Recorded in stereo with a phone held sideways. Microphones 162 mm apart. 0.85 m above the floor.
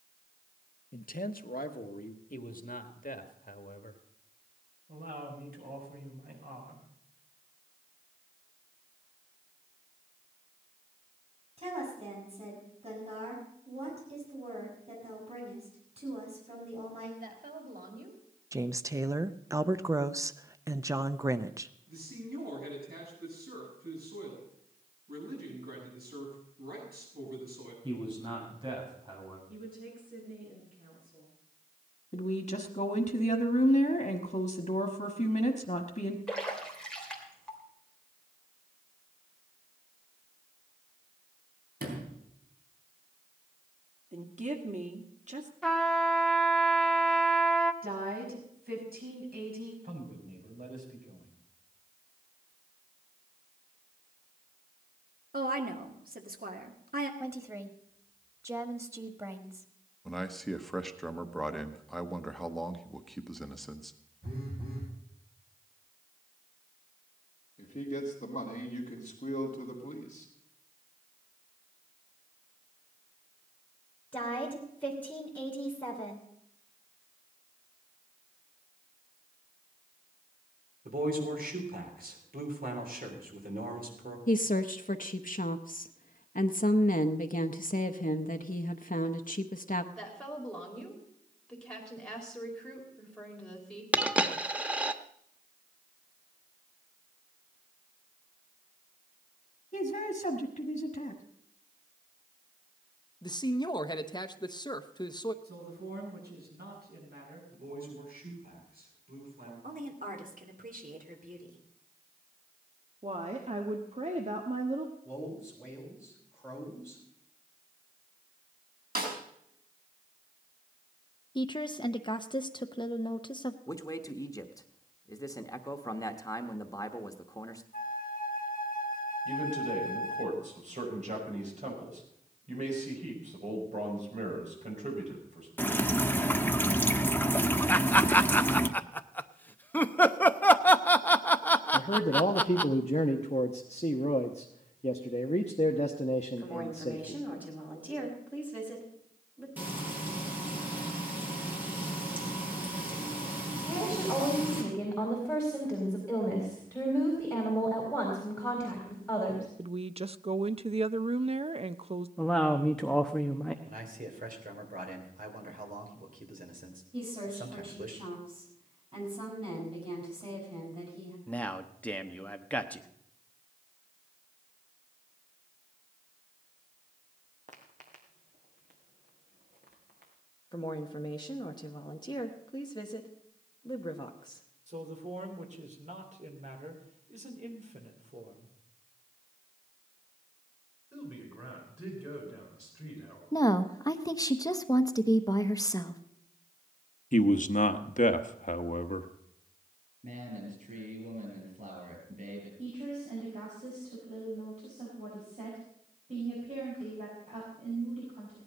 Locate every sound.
0.9 s a man speaking: 65° left (ahead or behind), 0.7 m; by 2.2 s 70° left (ahead or behind), 1.5 m
2.3 s a man speaking: 60° left (ahead or behind), 1.5 m
4.9 s a woman speaking: 75° right (ahead or behind), 5 m
11.6 s a woman speaking: 45° right (ahead or behind), 6.5 m
17.2 s a woman speaking: 70° right (ahead or behind), 3.5 m
18.5 s a woman speaking: 20° right (ahead or behind), 0.6 m
21.9 s a man speaking: 85° right, 7.5 m
27.8 s a man speaking: 30° right (ahead or behind), 6.5 m
29.5 s a woman speaking: 65° right (ahead or behind), 9.5 m
32.1 s a woman speaking: 55° left (ahead or behind), 1.3 m
36.3 s a splash: 5° left (ahead or behind), 3 m
41.8 s a sliding door: 75° right (ahead or behind), 4 m
44.1 s a woman speaking: 50° right (ahead or behind), 2 m
45.6 s a trumpet: 5° left (ahead or behind), 0.9 m
47.8 s a woman speaking: 80° right, 6 m
49.8 s a man speaking: 60° right (ahead or behind), 5 m
55.3 s a woman speaking: 70° right (ahead or behind), 1.9 m
57.2 s a woman speaking: 20° right (ahead or behind), 1.5 m
60.0 s a man speaking: centre (ahead or behind), 1.0 m
64.2 s a phone buzzing: 70° right (ahead or behind), 7.5 m
67.6 s a man speaking: 45° left (ahead or behind), 2.5 m
74.1 s a woman speaking: 10° left (ahead or behind), 3 m
80.8 s a man speaking: 70° right (ahead or behind), 3.5 m
84.3 s a woman speaking: 60° left (ahead or behind), 0.7 m
89.9 s a woman speaking: 5° left (ahead or behind), 4 m
93.9 s a dropped coin: 10° right (ahead or behind), 0.8 m
99.7 s a man speaking: 50° left (ahead or behind), 1.3 m
103.2 s a man speaking: 25° left (ahead or behind), 0.8 m
105.4 s a man speaking: 85° right, 7 m
107.5 s a man speaking: 70° right (ahead or behind), 7.5 m
109.6 s a woman speaking: 60° right (ahead or behind), 3 m
113.0 s a woman speaking: 45° right (ahead or behind), 1.3 m
115.0 s a man speaking: 5° right (ahead or behind), 5 m
119.0 s a snare drum: 75° right (ahead or behind), 5 m
121.3 s a woman speaking: 30° left (ahead or behind), 0.6 m
123.7 s a man speaking: 20° left (ahead or behind), 0.9 m
127.7 s a flute: 65° left (ahead or behind), 1.5 m
129.2 s a man speaking: 50° right (ahead or behind), 5.5 m
135.6 s dripping: 10° left (ahead or behind), 0.8 m
137.7 s laughter: 10° left (ahead or behind), 0.7 m
141.7 s a man speaking: 45° left (ahead or behind), 1.0 m
146.4 s a woman speaking: 10° right (ahead or behind), 5.5 m
149.6 s frying: 10° right (ahead or behind), 4.5 m
153.6 s a woman speaking: 10° left (ahead or behind), 4 m
159.6 s a woman speaking: 40° right (ahead or behind), 0.5 m
162.2 s a woman speaking: 5° left (ahead or behind), 0.8 m
163.7 s a man speaking: 60° right (ahead or behind), 3 m
166.9 s a woman speaking: 35° right (ahead or behind), 6.5 m
171.3 s a man speaking: 10° left (ahead or behind), 1.0 m
177.5 s footsteps: 50° right (ahead or behind), 1.9 m; by 180.1 s 70° right (ahead or behind), 4 m
180.5 s a woman speaking: 25° left (ahead or behind), 1.2 m
184.7 s a man speaking: 50° right (ahead or behind), 3 m
190.9 s a man speaking: 15° right (ahead or behind), 10 m
193.3 s a woman speaking: 20° left (ahead or behind), 0.9 m
197.1 s a man speaking: 55° left (ahead or behind), 0.9 m
200.0 s a man speaking: 55° right (ahead or behind), 5.5 m
202.6 s a woman speaking: 50° right (ahead or behind), 5.5 m